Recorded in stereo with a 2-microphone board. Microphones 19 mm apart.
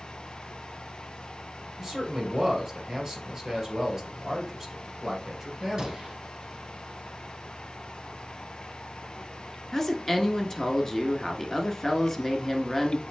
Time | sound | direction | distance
1.8 | a man speaking | 25° right (ahead or behind) | 2.5 m
5.8 | a gunshot | 40° right (ahead or behind) | 1.9 m
9.7 | a woman speaking | 20° left (ahead or behind) | 1.2 m